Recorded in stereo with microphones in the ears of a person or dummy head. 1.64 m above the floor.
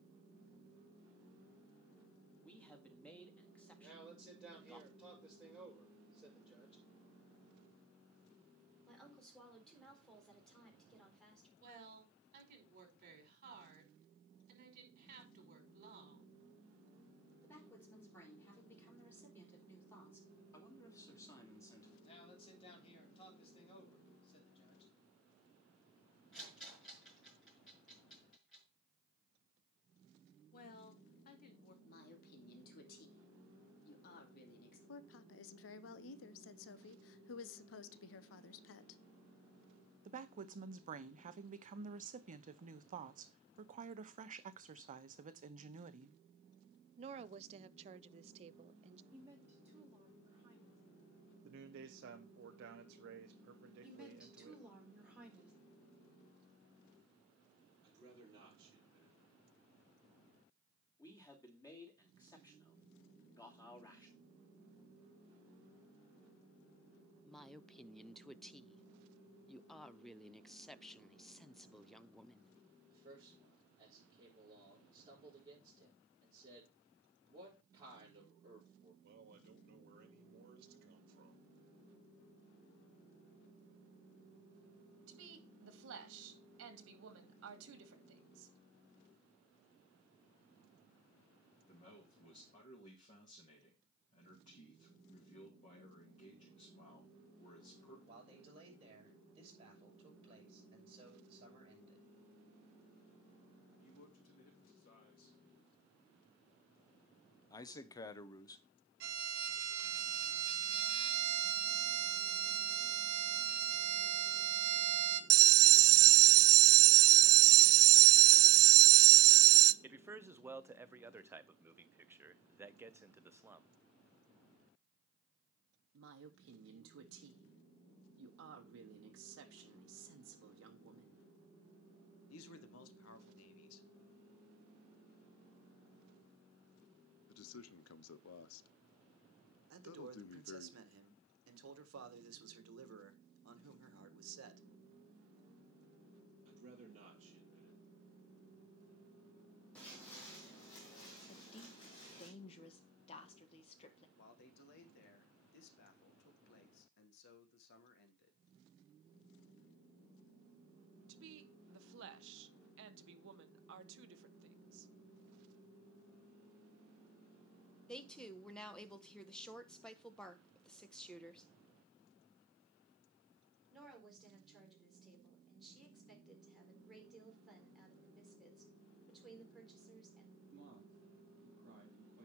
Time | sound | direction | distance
2.4 | a man speaking | centre (ahead or behind) | 1.6 m
3.8 | a man speaking | centre (ahead or behind) | 6 m
8.9 | a woman speaking | 10° left (ahead or behind) | 4 m
11.6 | a woman speaking | 40° right (ahead or behind) | 5.5 m
17.4 | a woman speaking | 15° left (ahead or behind) | 4.5 m
20.5 | a man speaking | 20° left (ahead or behind) | 3 m
22.0 | a man speaking | 35° left (ahead or behind) | 4 m
26.3 | a rattle | 5° left (ahead or behind) | 6 m
30.5 | a woman speaking | 45° left (ahead or behind) | 1.9 m
31.8 | a woman speaking | 60° left (ahead or behind) | 3 m
34.9 | a woman speaking | 65° left (ahead or behind) | 0.8 m
40.0 | a woman speaking | 45° right (ahead or behind) | 0.8 m
47.0 | a woman speaking | 30° right (ahead or behind) | 0.5 m
49.1 | a woman speaking | 10° right (ahead or behind) | 1.5 m
51.4 | a man speaking | 55° right (ahead or behind) | 0.9 m
53.8 | a woman speaking | centre (ahead or behind) | 4.5 m
57.8 | a man speaking | 20° right (ahead or behind) | 5 m
61.0 | a man speaking | 20° left (ahead or behind) | 2.5 m
67.2 | a woman speaking | 5° left (ahead or behind) | 0.5 m
72.9 | a man speaking | 15° right (ahead or behind) | 4.5 m
79.0 | a man speaking | 50° right (ahead or behind) | 3 m
85.1 | a woman speaking | 70° right (ahead or behind) | 2 m
91.7 | a man speaking | 35° left (ahead or behind) | 2.5 m
98.1 | a man speaking | 30° right (ahead or behind) | 5.5 m
103.8 | a man speaking | 45° left (ahead or behind) | 3 m
107.5 | a man speaking | 20° left (ahead or behind) | 0.7 m
109.0 | a violin | 60° right (ahead or behind) | 2 m
115.3 | a bell | 75° right (ahead or behind) | 0.5 m
119.8 | a man speaking | 15° right (ahead or behind) | 0.6 m
125.9 | a woman speaking | 75° right (ahead or behind) | 1.1 m
132.3 | a man speaking | 80° left | 1.2 m
137.3 | a man speaking | 85° left | 0.7 m
139.7 | a man speaking | 80° right | 1.6 m
146.4 | a man speaking | 35° right (ahead or behind) | 1.9 m
149.8 | footsteps | 10° left (ahead or behind) | 3.5 m
151.3 | a woman speaking | 40° left (ahead or behind) | 1.6 m
154.2 | a man speaking | 60° left (ahead or behind) | 1.2 m
161.1 | a woman speaking | 65° right (ahead or behind) | 1.1 m
167.9 | a woman speaking | 10° left (ahead or behind) | 1.1 m
173.7 | a woman speaking | 5° left (ahead or behind) | 4 m
180.5 | a man speaking | 50° right (ahead or behind) | 4 m